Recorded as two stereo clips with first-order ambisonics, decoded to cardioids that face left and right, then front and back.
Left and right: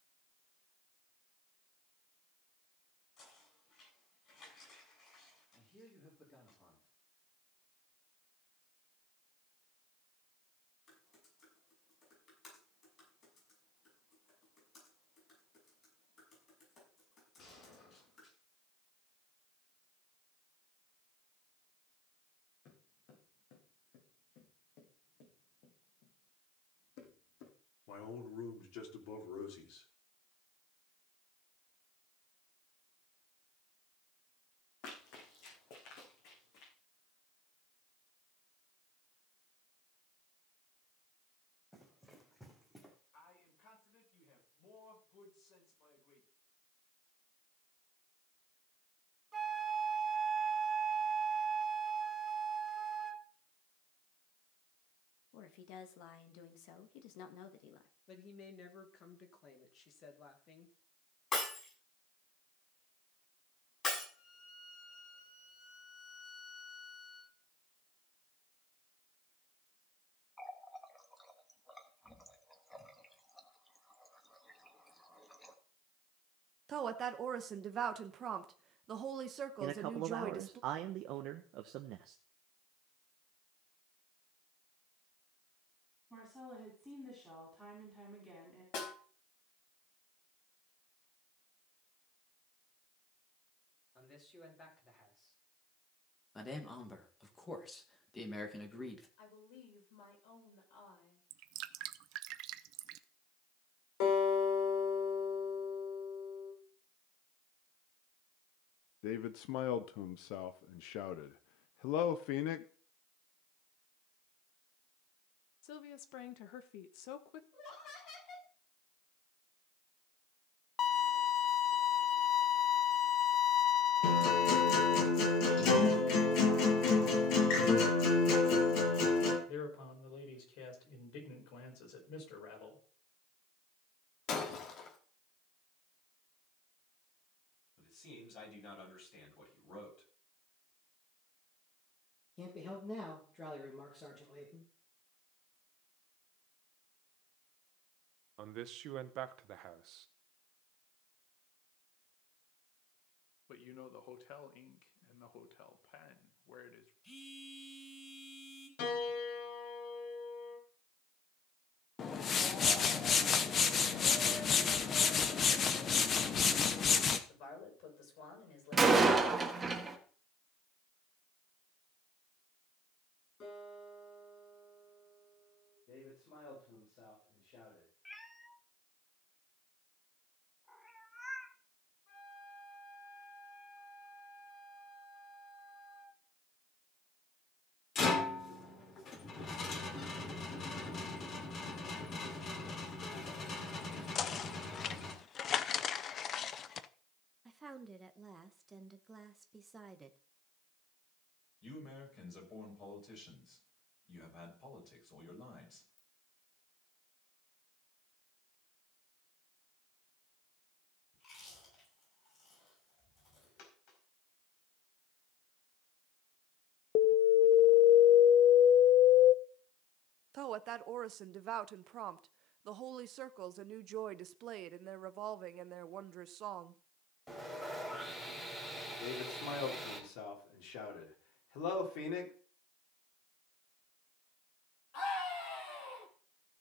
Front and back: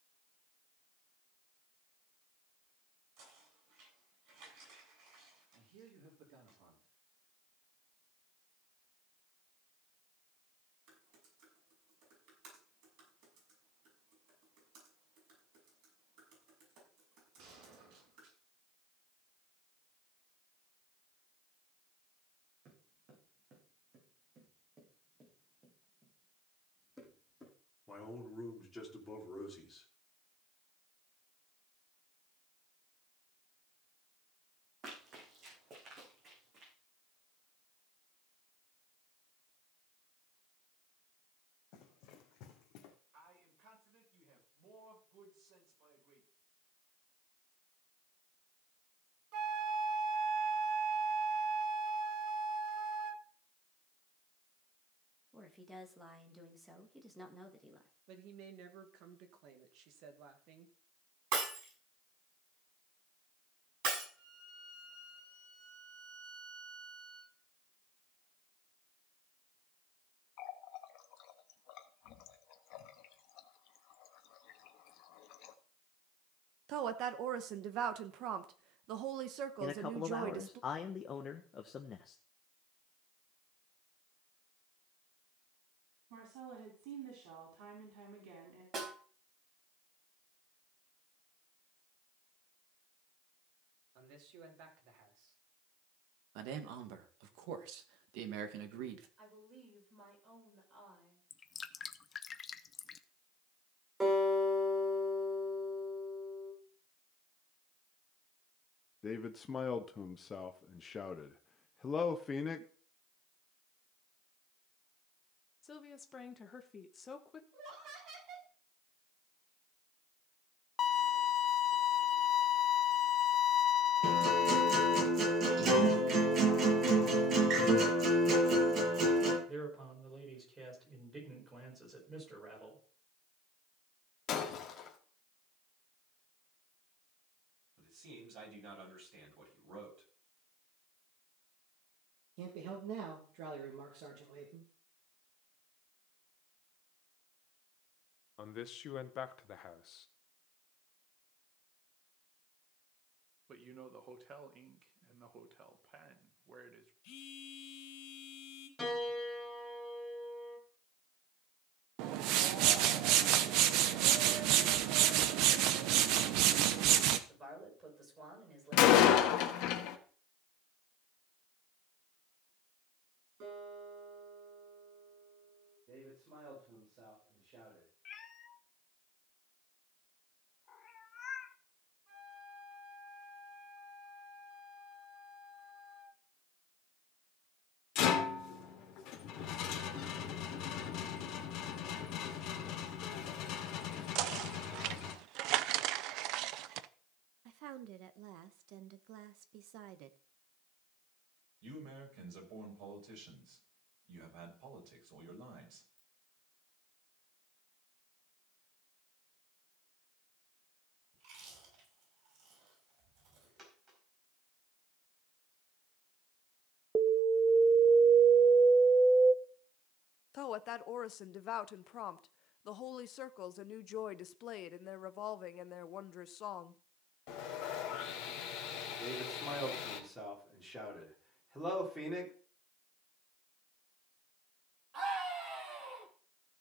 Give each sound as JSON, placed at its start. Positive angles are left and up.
{"t": 3.2, "sound": "knocking", "azimuth_deg": 150, "distance_m": 9.5}
{"t": 5.5, "sound": "a man speaking", "azimuth_deg": 165, "distance_m": 4.0}
{"t": 10.9, "sound": "typing on a keyboard", "azimuth_deg": 145, "distance_m": 6.5}
{"t": 17.4, "sound": "a gunshot", "azimuth_deg": 145, "distance_m": 7.0}
{"t": 22.6, "sound": "footsteps", "azimuth_deg": 130, "distance_m": 6.5}
{"t": 27.9, "sound": "a man speaking", "azimuth_deg": 85, "distance_m": 3.5}
{"t": 34.8, "sound": "running footsteps", "azimuth_deg": 120, "distance_m": 5.5}
{"t": 41.7, "sound": "running footsteps", "azimuth_deg": 5, "distance_m": 3.5}
{"t": 43.1, "sound": "a man speaking", "azimuth_deg": 140, "distance_m": 8.0}
{"t": 49.3, "sound": "a flute", "azimuth_deg": -160, "distance_m": 1.1}
{"t": 55.3, "sound": "a woman speaking", "azimuth_deg": 95, "distance_m": 1.9}
{"t": 58.1, "sound": "a woman speaking", "azimuth_deg": 145, "distance_m": 2.0}
{"t": 61.3, "sound": "breaking glass", "azimuth_deg": 155, "distance_m": 8.0}
{"t": 64.1, "sound": "a violin", "azimuth_deg": 110, "distance_m": 8.5}
{"t": 70.4, "sound": "a running tap", "azimuth_deg": 5, "distance_m": 1.2}
{"t": 76.7, "sound": "a woman speaking", "azimuth_deg": -150, "distance_m": 0.8}
{"t": 79.6, "sound": "a man speaking", "azimuth_deg": -60, "distance_m": 0.8}
{"t": 86.1, "sound": "a woman speaking", "azimuth_deg": 180, "distance_m": 4.0}
{"t": 88.7, "sound": "a snare drum", "azimuth_deg": 120, "distance_m": 4.5}
{"t": 94.0, "sound": "a man speaking", "azimuth_deg": 160, "distance_m": 4.0}
{"t": 96.3, "sound": "a man speaking", "azimuth_deg": 165, "distance_m": 1.9}
{"t": 99.2, "sound": "a woman speaking", "azimuth_deg": 115, "distance_m": 6.5}
{"t": 101.3, "sound": "dripping", "azimuth_deg": -65, "distance_m": 0.7}
{"t": 104.0, "sound": "a guitar", "azimuth_deg": 100, "distance_m": 5.5}
{"t": 109.0, "sound": "a man speaking", "azimuth_deg": 70, "distance_m": 0.7}
{"t": 115.6, "sound": "a woman speaking", "azimuth_deg": 70, "distance_m": 1.2}
{"t": 117.5, "sound": "laughter", "azimuth_deg": 135, "distance_m": 9.0}
{"t": 120.8, "sound": "a violin", "azimuth_deg": 45, "distance_m": 0.7}
{"t": 124.0, "sound": "a guitar", "azimuth_deg": 125, "distance_m": 8.0}
{"t": 129.5, "sound": "a man speaking", "azimuth_deg": 105, "distance_m": 5.0}
{"t": 134.3, "sound": "breaking glass", "azimuth_deg": 50, "distance_m": 2.0}
{"t": 137.8, "sound": "a man speaking", "azimuth_deg": 135, "distance_m": 9.5}
{"t": 142.4, "sound": "a man speaking", "azimuth_deg": 160, "distance_m": 2.5}
{"t": 148.4, "sound": "a man speaking", "azimuth_deg": -50, "distance_m": 0.9}
{"t": 153.5, "sound": "a man speaking", "azimuth_deg": 120, "distance_m": 1.5}
{"t": 157.0, "sound": "a phone buzzing", "azimuth_deg": 5, "distance_m": 3.5}
{"t": 158.8, "sound": "a piano", "azimuth_deg": 90, "distance_m": 3.5}
{"t": 162.0, "sound": "a whoosh", "azimuth_deg": 150, "distance_m": 0.9}
{"t": 167.3, "sound": "a man speaking", "azimuth_deg": 110, "distance_m": 7.0}
{"t": 168.7, "sound": "a door slam", "azimuth_deg": -15, "distance_m": 1.6}
{"t": 173.4, "sound": "a guitar", "azimuth_deg": 150, "distance_m": 9.5}
{"t": 175.9, "sound": "a man speaking", "azimuth_deg": 130, "distance_m": 7.0}
{"t": 178.1, "sound": "a cat meowing", "azimuth_deg": 10, "distance_m": 0.7}
{"t": 182.1, "sound": "a flute", "azimuth_deg": 120, "distance_m": 7.5}
{"t": 187.9, "sound": "a rattle", "azimuth_deg": 35, "distance_m": 2.5}
{"t": 194.2, "sound": "knocking", "azimuth_deg": 150, "distance_m": 0.5}
{"t": 197.4, "sound": "a woman speaking", "azimuth_deg": -165, "distance_m": 1.0}
{"t": 201.6, "sound": "a man speaking", "azimuth_deg": 150, "distance_m": 6.0}
{"t": 206.0, "sound": "a ringtone", "azimuth_deg": 110, "distance_m": 6.5}
{"t": 211.1, "sound": "chewing", "azimuth_deg": 150, "distance_m": 7.5}
{"t": 213.6, "sound": "a dropped coin", "azimuth_deg": 115, "distance_m": 4.5}
{"t": 216.9, "sound": "an alarm", "azimuth_deg": 110, "distance_m": 0.7}
{"t": 220.3, "sound": "a woman speaking", "azimuth_deg": -45, "distance_m": 0.6}
{"t": 227.3, "sound": "sawing", "azimuth_deg": 0, "distance_m": 3.0}
{"t": 229.0, "sound": "a man speaking", "azimuth_deg": 95, "distance_m": 4.0}
{"t": 234.9, "sound": "a scream", "azimuth_deg": 120, "distance_m": 6.5}